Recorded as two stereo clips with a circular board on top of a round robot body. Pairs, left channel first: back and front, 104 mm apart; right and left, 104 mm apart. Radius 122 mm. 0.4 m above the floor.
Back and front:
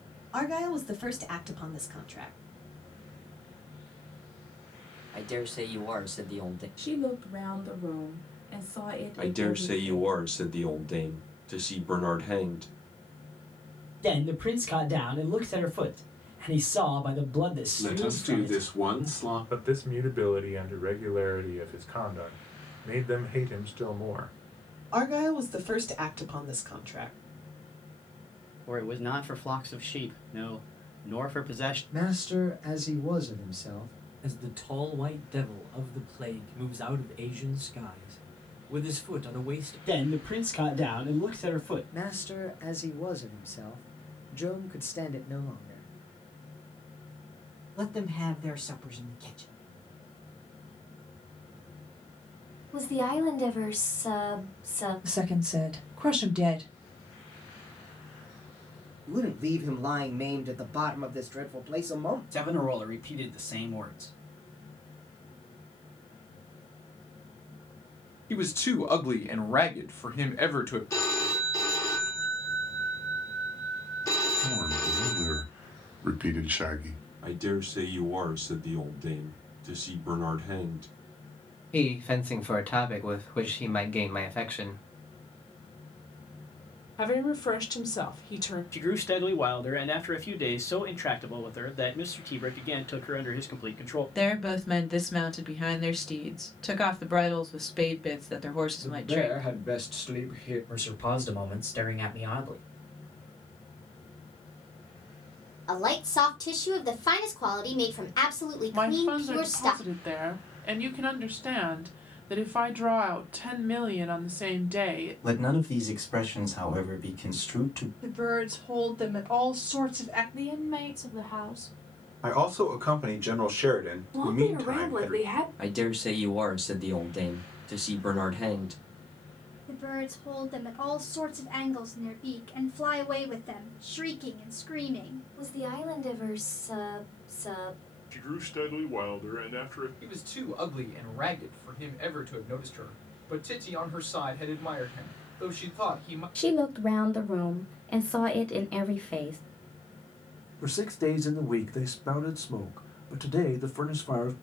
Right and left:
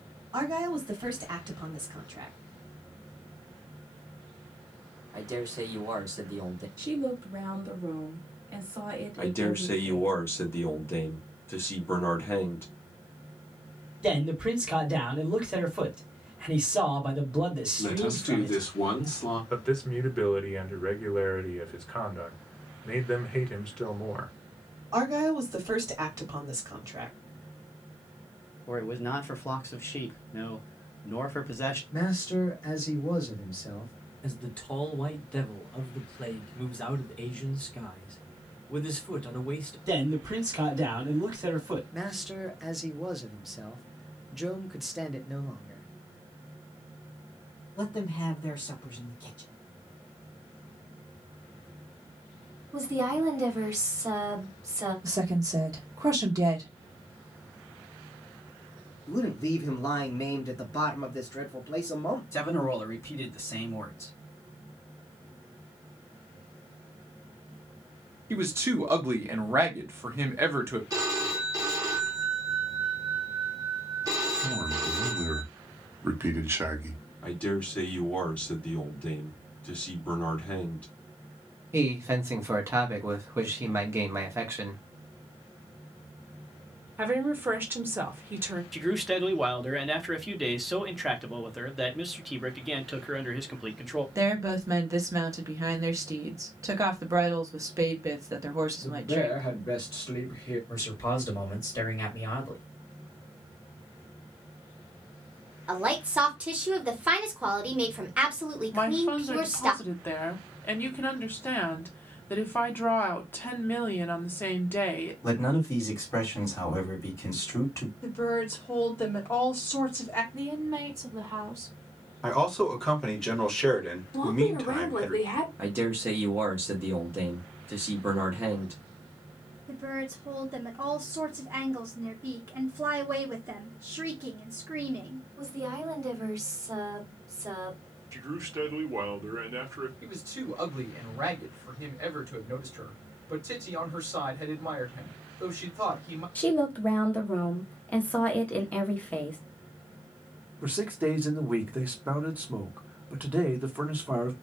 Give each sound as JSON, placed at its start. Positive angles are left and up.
{"t": 0.3, "sound": "a woman speaking", "azimuth_deg": 80, "distance_m": 1.4}
{"t": 5.1, "sound": "a man speaking", "azimuth_deg": 95, "distance_m": 1.6}
{"t": 6.8, "sound": "a woman speaking", "azimuth_deg": 130, "distance_m": 1.7}
{"t": 9.2, "sound": "a man speaking", "azimuth_deg": -115, "distance_m": 0.8}
{"t": 14.0, "sound": "a man speaking", "azimuth_deg": 25, "distance_m": 1.5}
{"t": 17.8, "sound": "a man speaking", "azimuth_deg": -120, "distance_m": 1.1}
{"t": 19.5, "sound": "a man speaking", "azimuth_deg": -20, "distance_m": 1.2}
{"t": 24.9, "sound": "a woman speaking", "azimuth_deg": 60, "distance_m": 1.6}
{"t": 28.7, "sound": "a man speaking", "azimuth_deg": -125, "distance_m": 0.8}
{"t": 31.9, "sound": "a man speaking", "azimuth_deg": -80, "distance_m": 1.6}
{"t": 34.2, "sound": "a man speaking", "azimuth_deg": -40, "distance_m": 1.2}
{"t": 39.9, "sound": "a man speaking", "azimuth_deg": 115, "distance_m": 1.6}
{"t": 41.9, "sound": "a man speaking", "azimuth_deg": 175, "distance_m": 0.8}
{"t": 47.8, "sound": "a man speaking", "azimuth_deg": -105, "distance_m": 1.4}
{"t": 52.7, "sound": "a woman speaking", "azimuth_deg": 125, "distance_m": 1.7}
{"t": 55.0, "sound": "a woman speaking", "azimuth_deg": 75, "distance_m": 1.2}
{"t": 59.1, "sound": "a man speaking", "azimuth_deg": -55, "distance_m": 1.7}
{"t": 62.3, "sound": "a man speaking", "azimuth_deg": -135, "distance_m": 1.8}
{"t": 68.3, "sound": "a man speaking", "azimuth_deg": 135, "distance_m": 0.9}
{"t": 70.9, "sound": "a phone ringing", "azimuth_deg": 130, "distance_m": 1.1}
{"t": 74.4, "sound": "a man speaking", "azimuth_deg": 55, "distance_m": 0.8}
{"t": 77.2, "sound": "a man speaking", "azimuth_deg": -30, "distance_m": 1.5}
{"t": 81.7, "sound": "a man speaking", "azimuth_deg": 120, "distance_m": 0.8}
{"t": 87.0, "sound": "a woman speaking", "azimuth_deg": 150, "distance_m": 1.0}
{"t": 88.7, "sound": "a man speaking", "azimuth_deg": 175, "distance_m": 0.8}
{"t": 94.2, "sound": "a woman speaking", "azimuth_deg": 95, "distance_m": 0.9}
{"t": 98.8, "sound": "a man speaking", "azimuth_deg": -95, "distance_m": 1.5}
{"t": 100.7, "sound": "a man speaking", "azimuth_deg": -130, "distance_m": 1.6}
{"t": 105.7, "sound": "a woman speaking", "azimuth_deg": 160, "distance_m": 1.0}
{"t": 108.7, "sound": "a woman speaking", "azimuth_deg": -50, "distance_m": 0.9}
{"t": 115.2, "sound": "a man speaking", "azimuth_deg": -135, "distance_m": 1.8}
{"t": 118.0, "sound": "a woman speaking", "azimuth_deg": -60, "distance_m": 1.5}
{"t": 120.3, "sound": "a woman speaking", "azimuth_deg": 125, "distance_m": 1.8}
{"t": 122.2, "sound": "a man speaking", "azimuth_deg": -10, "distance_m": 1.2}
{"t": 124.1, "sound": "a woman speaking", "azimuth_deg": -70, "distance_m": 1.1}
{"t": 125.6, "sound": "a man speaking", "azimuth_deg": 85, "distance_m": 0.9}
{"t": 129.7, "sound": "a woman speaking", "azimuth_deg": 130, "distance_m": 1.1}
{"t": 135.4, "sound": "a woman speaking", "azimuth_deg": 130, "distance_m": 1.4}
{"t": 138.1, "sound": "a man speaking", "azimuth_deg": 135, "distance_m": 1.1}
{"t": 140.0, "sound": "a man speaking", "azimuth_deg": 120, "distance_m": 1.7}
{"t": 146.3, "sound": "a woman speaking", "azimuth_deg": -130, "distance_m": 0.8}
{"t": 150.6, "sound": "a man speaking", "azimuth_deg": 150, "distance_m": 1.0}